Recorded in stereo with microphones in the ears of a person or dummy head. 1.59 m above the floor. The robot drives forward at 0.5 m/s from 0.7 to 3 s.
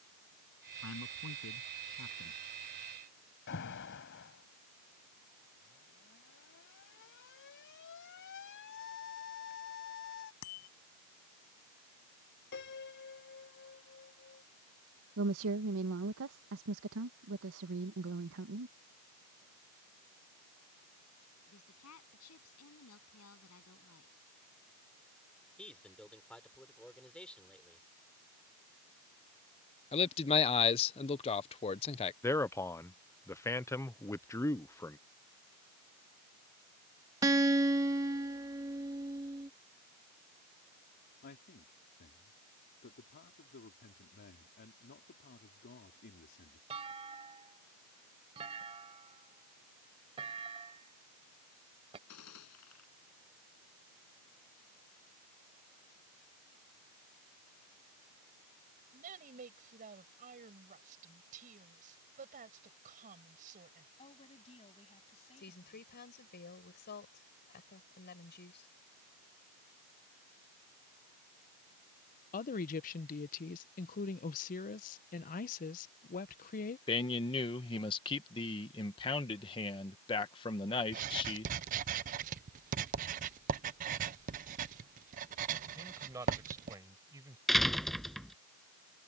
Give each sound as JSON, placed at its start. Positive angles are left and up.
{"t": 0.8, "sound": "a man speaking", "side_deg": 75}
{"t": 3.5, "sound": "an alarm", "side_deg": 60}
{"t": 10.4, "sound": "a bicycle bell", "side_deg": 80}
{"t": 12.5, "sound": "a piano", "side_deg": 55}
{"t": 15.2, "sound": "a woman speaking", "side_deg": -65}
{"t": 21.5, "sound": "a woman speaking", "side_deg": 80}
{"t": 25.6, "sound": "a man speaking", "side_deg": 5}
{"t": 29.9, "sound": "a man speaking", "side_deg": 25}
{"t": 32.2, "sound": "a man speaking", "side_deg": 15}
{"t": 37.2, "sound": "a guitar", "side_deg": -25}
{"t": 41.2, "sound": "a man speaking", "side_deg": 50}
{"t": 46.7, "sound": "a clunk", "side_deg": -35}
{"t": 52.1, "sound": "a gunshot", "side_deg": 85}
{"t": 58.9, "sound": "a woman speaking", "side_deg": -45}
{"t": 64.0, "sound": "a woman speaking", "side_deg": 25}
{"t": 65.4, "sound": "a woman speaking", "side_deg": 50}
{"t": 72.3, "sound": "a woman speaking", "side_deg": 40}
{"t": 76.9, "sound": "a man speaking", "side_deg": 20}
{"t": 80.9, "sound": "writing", "side_deg": -45}
{"t": 85.8, "sound": "a man speaking", "side_deg": -20}
{"t": 87.5, "sound": "a door slam", "side_deg": -5}